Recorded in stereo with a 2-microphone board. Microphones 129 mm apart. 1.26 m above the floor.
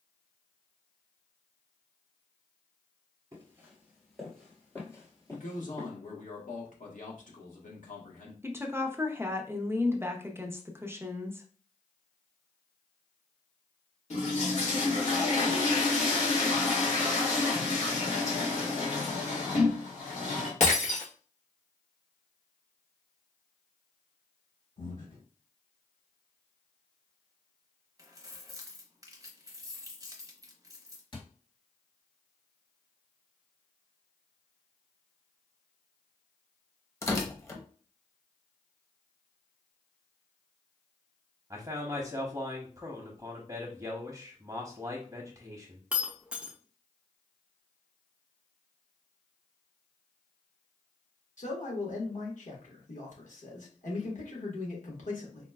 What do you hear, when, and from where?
3.3 s footsteps: 20° right (ahead or behind), 1.3 m; by 5.9 s 40° left (ahead or behind), 1.6 m
5.3 s a man speaking: 85° left, 1.2 m
8.4 s a woman speaking: 15° right (ahead or behind), 0.5 m
14.1 s a toilet flushing: 55° left (ahead or behind), 1.3 m
20.6 s breaking glass: 65° left (ahead or behind), 0.8 m
24.8 s breathing: 70° left (ahead or behind), 2 m
28.0 s keys jangling: 25° right (ahead or behind), 0.7 m
31.1 s a thud: 40° left (ahead or behind), 1.7 m
37.0 s tearing paper: 20° left (ahead or behind), 0.7 m
41.5 s a man speaking: 30° right (ahead or behind), 0.7 m
45.9 s breaking glass: 10° right (ahead or behind), 0.5 m
51.4 s a man speaking: 70° left (ahead or behind), 1.2 m